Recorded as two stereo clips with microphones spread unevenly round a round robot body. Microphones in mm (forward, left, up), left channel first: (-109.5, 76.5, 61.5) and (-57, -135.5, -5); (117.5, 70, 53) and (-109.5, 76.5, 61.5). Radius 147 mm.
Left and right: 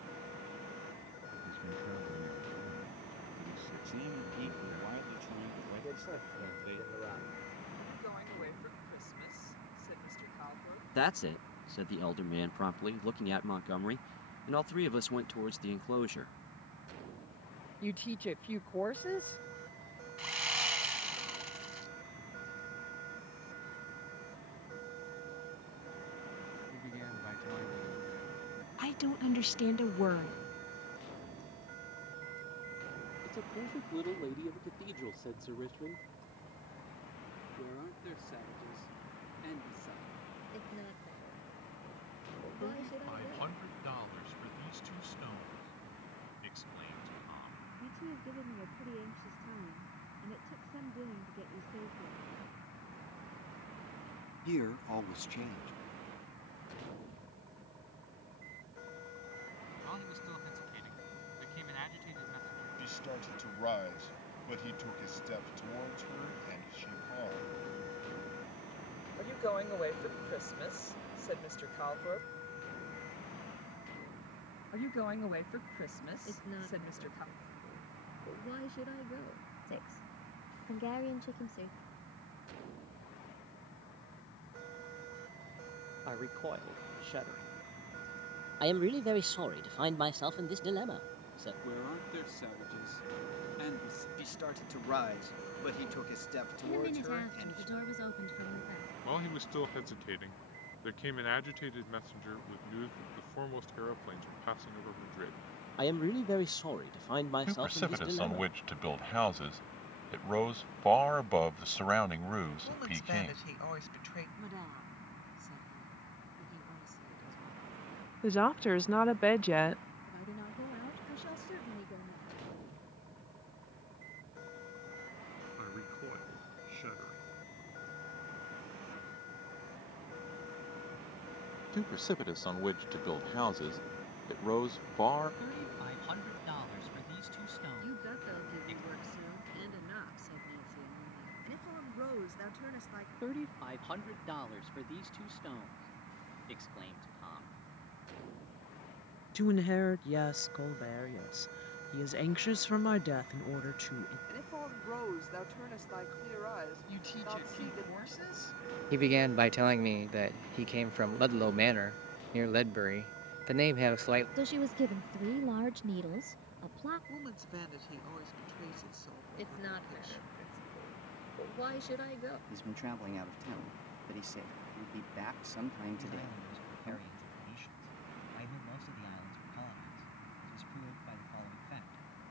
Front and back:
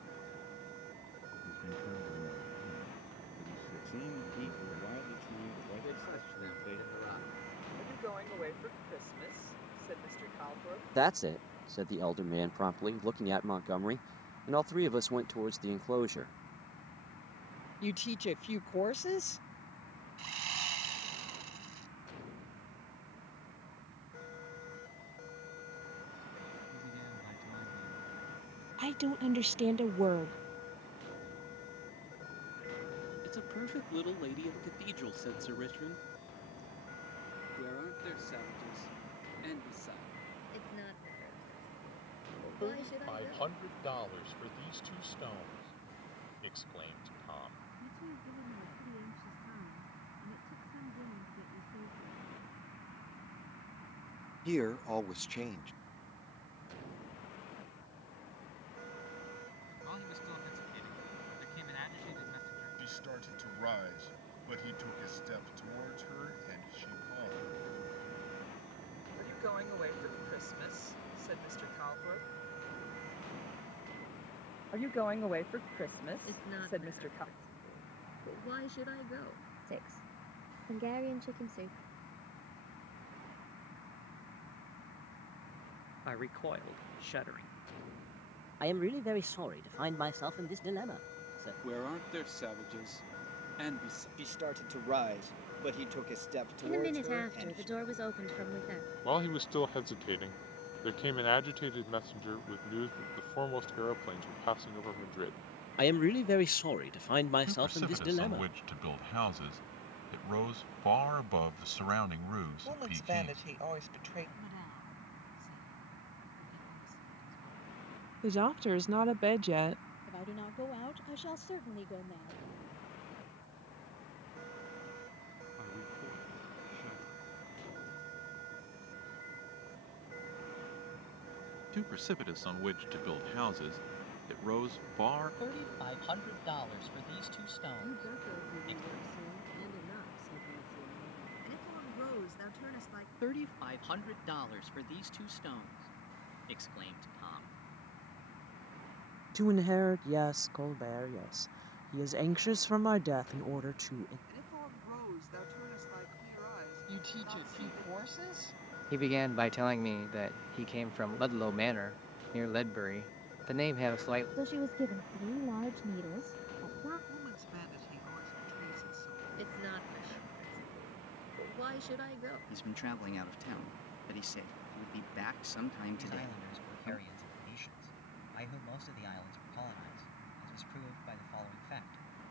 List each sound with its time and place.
1.4 s a man speaking: 80° right; by 4.8 s 90° right
3.9 s a man speaking: 70° right
5.8 s a man speaking: 20° left
7.8 s a woman speaking: 95° left
10.9 s a man speaking: 105° left
17.8 s a woman speaking: 5° right
20.2 s sawing: 165° right
26.7 s a man speaking: straight behind
28.8 s a woman speaking: 115° left
33.2 s a man speaking: 25° left
37.6 s a man speaking: 40° left
40.5 s a woman speaking: 40° left
42.6 s a man speaking: 65° left
47.8 s a woman speaking: 135° right
54.5 s a man speaking: 85° left
59.8 s a man speaking: 45° right
62.8 s a man speaking: 155° left
69.2 s a woman speaking: 170° left
74.7 s a woman speaking: 75° left
76.2 s a woman speaking: 40° left
79.7 s a woman speaking: 130° left
86.0 s a man speaking: 25° right
88.6 s a man speaking: 105° right
91.6 s a man speaking: 90° left
94.2 s a man speaking: 120° left
96.7 s a woman speaking: 90° left
99.0 s a man speaking: 60° left
105.8 s a man speaking: 15° left
107.5 s a man speaking: 170° right
112.7 s a woman speaking: 120° left
114.4 s a woman speaking: 150° right
118.2 s a woman speaking: 145° right
120.1 s a woman speaking: 50° left
125.6 s a man speaking: 115° right
131.7 s a man speaking: 175° right
135.4 s a man speaking: 65° left
137.8 s a woman speaking: 80° right
141.4 s a woman speaking: 40° right
143.2 s a man speaking: 10° left
149.3 s a woman speaking: 110° left
154.3 s a woman speaking: 170° right
156.9 s a woman speaking: 110° left
158.9 s a man speaking: 90° right
164.4 s a woman speaking: 100° right
167.1 s a woman speaking: 145° right
169.4 s a woman speaking: 155° left
172.5 s a man speaking: 5° right
176.0 s a man speaking: 45° left